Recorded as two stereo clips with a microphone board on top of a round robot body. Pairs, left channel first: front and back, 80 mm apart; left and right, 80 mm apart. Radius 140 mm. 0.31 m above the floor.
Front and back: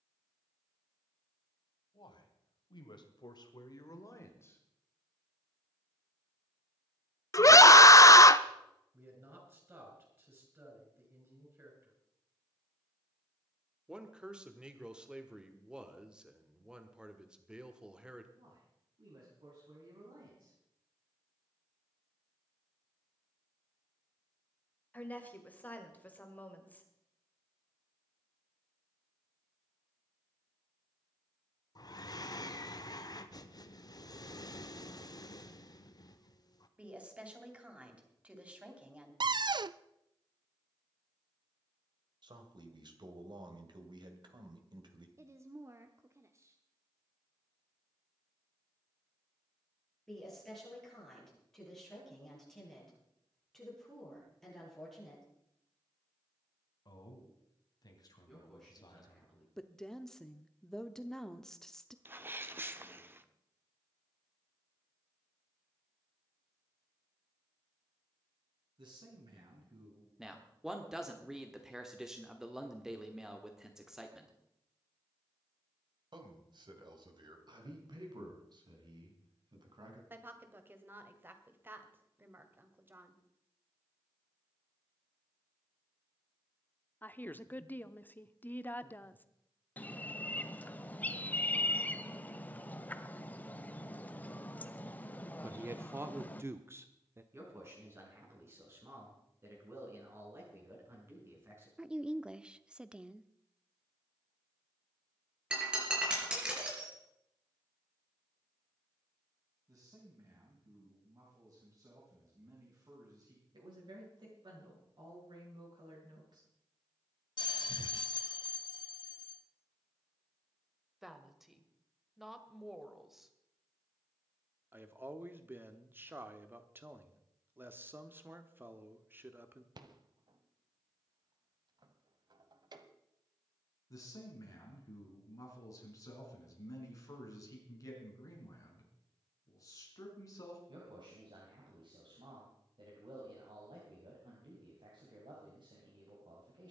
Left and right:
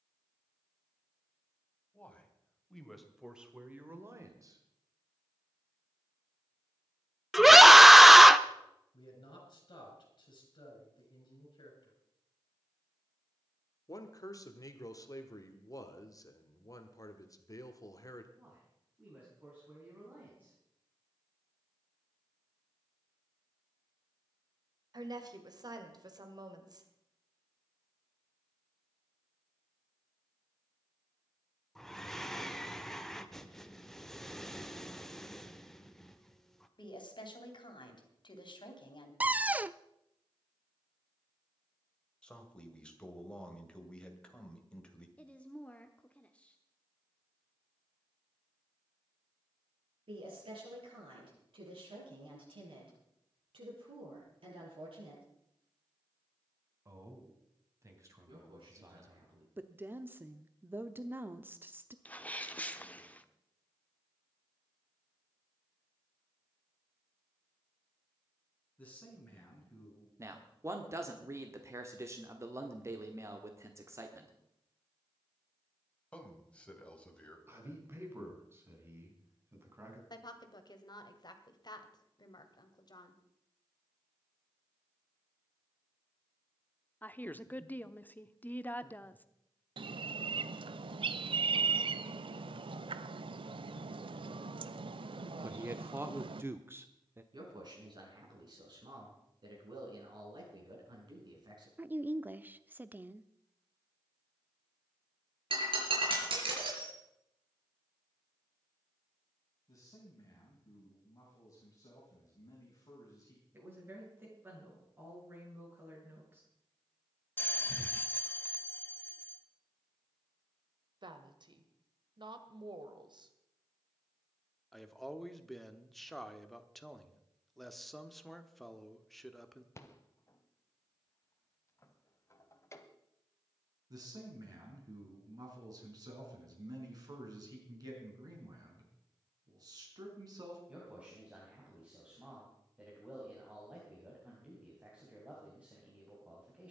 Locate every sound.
1.9 s a man speaking: 20° left, 3 m; by 4.6 s 60° right, 1.8 m
7.3 s a scream: 5° right, 1.0 m
8.9 s a man speaking: 125° left, 5 m
13.9 s a man speaking: 105° left, 1.6 m
18.4 s a man speaking: 160° right, 5.5 m
24.9 s a woman speaking: 65° right, 2.5 m
31.8 s breathing: 5° left, 1.2 m
36.8 s a woman speaking: 105° left, 3 m
39.2 s a cupboard door: 160° right, 0.5 m
42.2 s a man speaking: 165° left, 2.5 m
45.2 s a woman speaking: 155° left, 1.3 m
50.1 s a woman speaking: 85° right, 8.5 m
56.9 s a man speaking: 35° right, 3.5 m
58.3 s a man speaking: 85° right, 6 m
59.6 s a woman speaking: 75° right, 1.0 m
62.0 s a sneeze: 145° left, 1.5 m
68.8 s a man speaking: 160° left, 6 m
70.2 s a man speaking: 100° right, 1.8 m
76.1 s a man speaking: 165° left, 3.5 m
77.5 s a man speaking: 150° right, 4.5 m
80.1 s a woman speaking: 120° left, 2 m
87.0 s a woman speaking: 45° left, 1.0 m
89.8 s a bird: 70° right, 0.6 m
95.4 s a man speaking: 135° right, 1.1 m
97.3 s a man speaking: 120° right, 6.5 m
101.8 s a woman speaking: 115° right, 0.9 m
105.5 s breaking glass: 100° right, 5 m
109.7 s a man speaking: 135° left, 4.5 m
113.5 s a woman speaking: 150° right, 8 m
117.4 s a bell: 25° left, 1.2 m
121.0 s a woman speaking: 95° right, 2.0 m
124.7 s a man speaking: 175° left, 1.5 m
129.8 s a rattle: 145° left, 1.2 m
133.9 s a man speaking: 50° right, 4.5 m
140.7 s a man speaking: 165° right, 4 m